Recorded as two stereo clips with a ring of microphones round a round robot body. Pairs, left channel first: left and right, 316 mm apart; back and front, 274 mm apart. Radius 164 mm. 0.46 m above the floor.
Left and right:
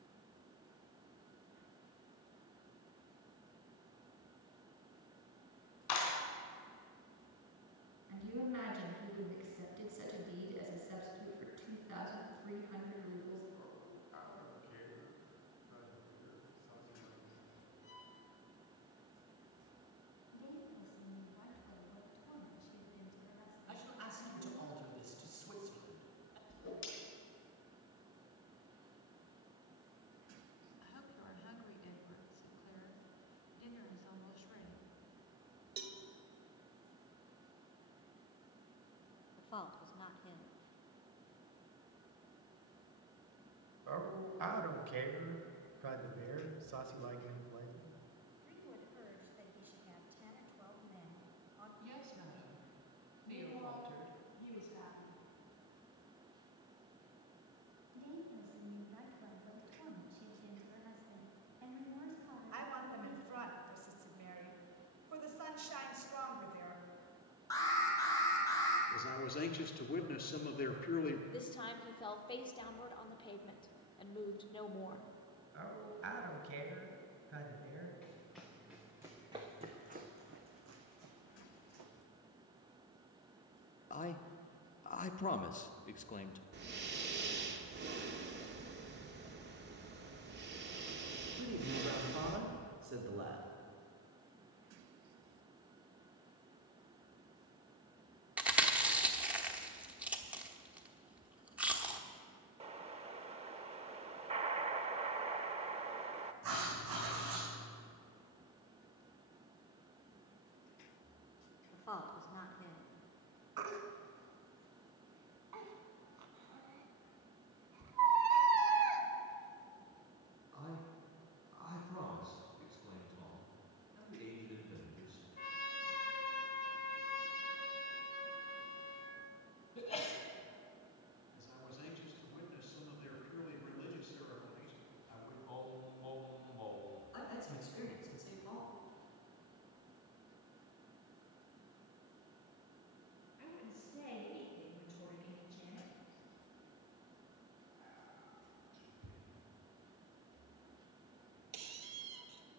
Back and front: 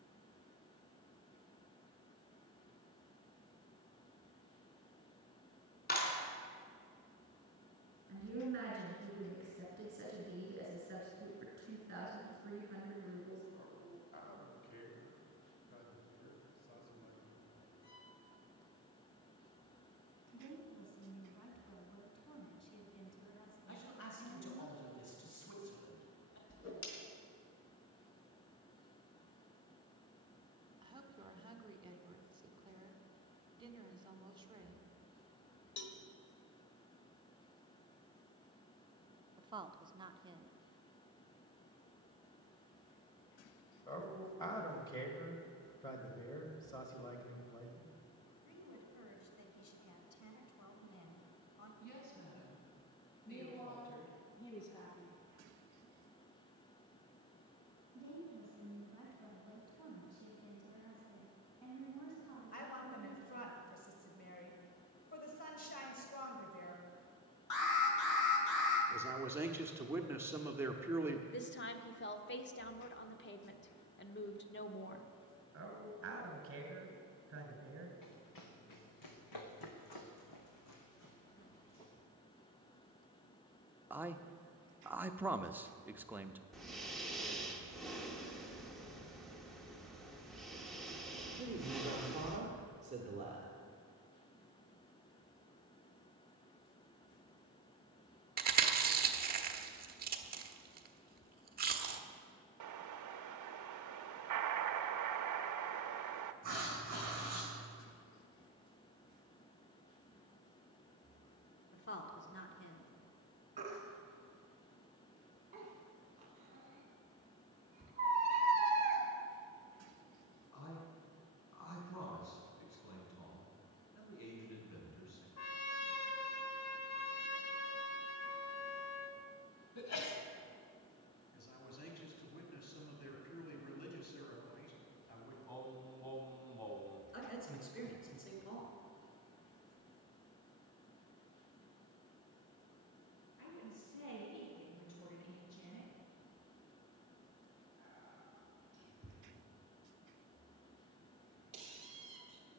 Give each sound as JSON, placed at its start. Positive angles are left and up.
{"t": 5.9, "sound": "a clap", "azimuth_deg": 125, "distance_m": 4.0}
{"t": 8.1, "sound": "a woman speaking", "azimuth_deg": -60, "distance_m": 5.5}
{"t": 13.5, "sound": "a man speaking", "azimuth_deg": 125, "distance_m": 3.0}
{"t": 17.8, "sound": "a violin", "azimuth_deg": 160, "distance_m": 4.5}
{"t": 20.3, "sound": "a woman speaking", "azimuth_deg": 110, "distance_m": 4.0}
{"t": 23.7, "sound": "a man speaking", "azimuth_deg": -130, "distance_m": 3.5}
{"t": 26.5, "sound": "a whoosh", "azimuth_deg": 145, "distance_m": 4.0}
{"t": 30.8, "sound": "a woman speaking", "azimuth_deg": 70, "distance_m": 1.5}
{"t": 35.8, "sound": "a cowbell", "azimuth_deg": -150, "distance_m": 1.1}
{"t": 39.4, "sound": "a woman speaking", "azimuth_deg": 45, "distance_m": 0.7}
{"t": 43.9, "sound": "a man speaking", "azimuth_deg": -105, "distance_m": 1.8}
{"t": 48.4, "sound": "a woman speaking", "azimuth_deg": -175, "distance_m": 2.5}
{"t": 51.8, "sound": "a woman speaking", "azimuth_deg": -120, "distance_m": 3.5}
{"t": 53.2, "sound": "a woman speaking", "azimuth_deg": 105, "distance_m": 6.0}
{"t": 57.9, "sound": "a woman speaking", "azimuth_deg": -105, "distance_m": 3.0}
{"t": 62.5, "sound": "a woman speaking", "azimuth_deg": -120, "distance_m": 2.5}
{"t": 67.5, "sound": "an alarm", "azimuth_deg": 170, "distance_m": 3.5}
{"t": 68.9, "sound": "a man speaking", "azimuth_deg": 70, "distance_m": 1.2}
{"t": 71.3, "sound": "a woman speaking", "azimuth_deg": 160, "distance_m": 1.2}
{"t": 75.5, "sound": "a man speaking", "azimuth_deg": -45, "distance_m": 2.5}
{"t": 78.0, "sound": "running footsteps", "azimuth_deg": 175, "distance_m": 3.0}
{"t": 83.9, "sound": "a man speaking", "azimuth_deg": 75, "distance_m": 0.7}
{"t": 86.5, "sound": "breathing", "azimuth_deg": -90, "distance_m": 1.3}
{"t": 91.4, "sound": "a man speaking", "azimuth_deg": -60, "distance_m": 1.5}
{"t": 98.4, "sound": "chewing", "azimuth_deg": -10, "distance_m": 1.1}
{"t": 102.6, "sound": "an explosion", "azimuth_deg": -20, "distance_m": 0.6}
{"t": 106.4, "sound": "writing", "azimuth_deg": -65, "distance_m": 6.5}
{"t": 111.7, "sound": "a woman speaking", "azimuth_deg": 165, "distance_m": 1.3}
{"t": 113.6, "sound": "a baby crying", "azimuth_deg": -70, "distance_m": 1.5}
{"t": 120.5, "sound": "a man speaking", "azimuth_deg": -165, "distance_m": 4.5}
{"t": 125.4, "sound": "a trumpet", "azimuth_deg": 155, "distance_m": 2.0}
{"t": 129.8, "sound": "a sneeze", "azimuth_deg": 160, "distance_m": 3.0}
{"t": 131.3, "sound": "a man speaking", "azimuth_deg": 125, "distance_m": 3.5}
{"t": 135.5, "sound": "singing", "azimuth_deg": 100, "distance_m": 2.5}
{"t": 137.1, "sound": "a man speaking", "azimuth_deg": 120, "distance_m": 5.5}
{"t": 143.4, "sound": "a woman speaking", "azimuth_deg": 170, "distance_m": 5.5}
{"t": 147.8, "sound": "whispering", "azimuth_deg": -60, "distance_m": 6.5}
{"t": 151.5, "sound": "a squeak", "azimuth_deg": -70, "distance_m": 1.5}